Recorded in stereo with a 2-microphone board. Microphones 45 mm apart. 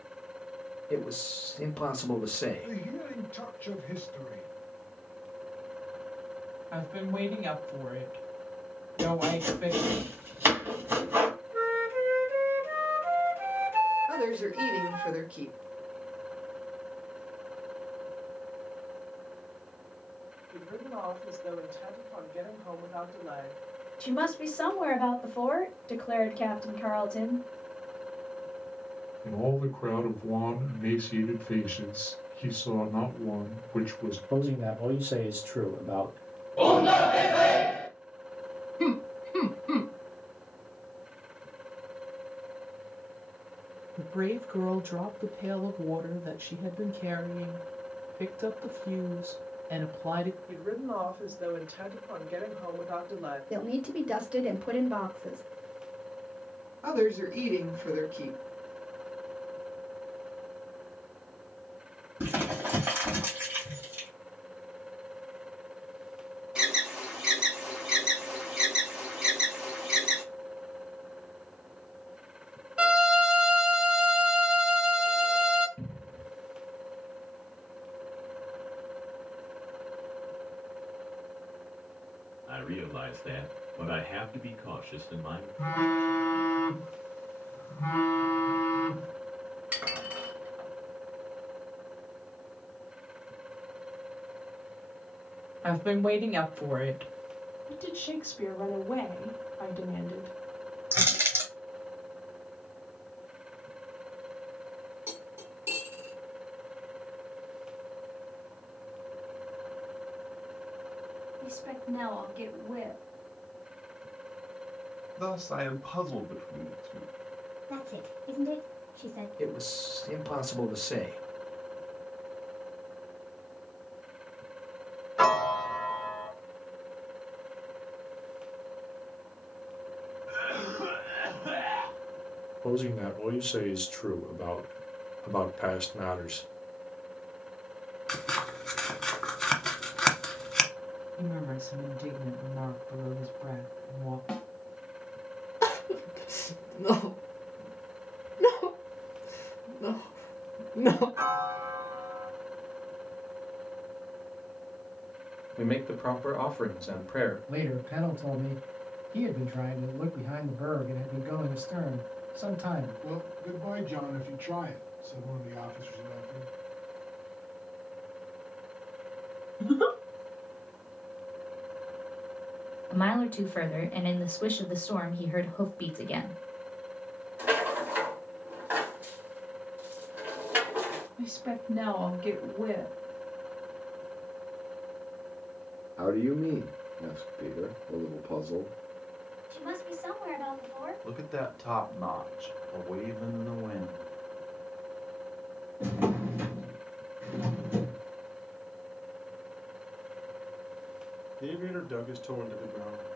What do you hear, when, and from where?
0.9 s a man speaking: 20° left (ahead or behind), 0.8 m
2.6 s a man speaking: 45° left (ahead or behind), 1.4 m
6.7 s a woman speaking: 45° right (ahead or behind), 2 m
9.0 s chopping: 55° right (ahead or behind), 1.7 m
11.5 s a flute: 50° right (ahead or behind), 1.3 m
14.1 s a woman speaking: 30° right (ahead or behind), 0.9 m
20.5 s a woman speaking: 45° right (ahead or behind), 2.5 m
24.0 s a woman speaking: 25° left (ahead or behind), 1.6 m
29.2 s a man speaking: 30° left (ahead or behind), 1.4 m
34.3 s a man speaking: 45° right (ahead or behind), 2 m
36.6 s a shout: 20° left (ahead or behind), 1.4 m
38.8 s laughter: 5° left (ahead or behind), 1.7 m
44.0 s a woman speaking: 60° right (ahead or behind), 1.9 m
50.5 s a woman speaking: 40° right (ahead or behind), 1.1 m
53.5 s a woman speaking: 25° right (ahead or behind), 1.0 m
56.8 s a woman speaking: 60° right (ahead or behind), 2.5 m
62.2 s crumpling: 55° right (ahead or behind), 2.5 m
66.5 s an alarm: 20° right (ahead or behind), 2.5 m
72.8 s a violin: 20° right (ahead or behind), 0.7 m
75.8 s a cupboard door: 45° left (ahead or behind), 0.8 m
82.5 s a man speaking: 35° right (ahead or behind), 2 m
85.6 s a phone buzzing: 60° left (ahead or behind), 1.4 m
89.7 s dishes clattering: 40° right (ahead or behind), 2.5 m
95.6 s a woman speaking: 40° right (ahead or behind), 2.0 m
97.7 s a woman speaking: 45° left (ahead or behind), 1.7 m
100.9 s crushing: 65° right (ahead or behind), 1.5 m
105.1 s cutlery clinking: 65° right (ahead or behind), 2.0 m
111.4 s a woman speaking: 45° right (ahead or behind), 2.5 m
115.2 s a man speaking: centre (ahead or behind), 1.8 m
117.7 s a woman speaking: 65° right (ahead or behind), 1.9 m
119.4 s a man speaking: 5° left (ahead or behind), 1.1 m
125.2 s a piano: 5° right (ahead or behind), 0.8 m
130.3 s a cough: 45° right (ahead or behind), 2.5 m
132.6 s a man speaking: 15° left (ahead or behind), 0.9 m
138.1 s scissors: 10° left (ahead or behind), 0.9 m
141.2 s a woman speaking: 55° right (ahead or behind), 1.9 m
144.3 s a snare drum: 15° left (ahead or behind), 1.2 m
145.6 s crying: 80° left, 1.0 m
151.2 s a piano: 90° right, 0.7 m
155.6 s a man speaking: 20° left (ahead or behind), 1.1 m
157.5 s a man speaking: 45° right (ahead or behind), 2 m
163.0 s a man speaking: 45° right (ahead or behind), 2.5 m
169.6 s a giggle: 20° right (ahead or behind), 1.2 m
172.9 s a woman speaking: 40° left (ahead or behind), 1.3 m
177.4 s a rattle: 45° right (ahead or behind), 2.5 m
181.2 s a woman speaking: 35° right (ahead or behind), 2 m
186.0 s a man speaking: 65° right (ahead or behind), 2.5 m
189.5 s a woman speaking: 45° right (ahead or behind), 3 m
191.0 s a man speaking: 5° left (ahead or behind), 1.3 m
195.8 s a drawer: 50° right (ahead or behind), 1.7 m
201.4 s a man speaking: 5° right (ahead or behind), 1.0 m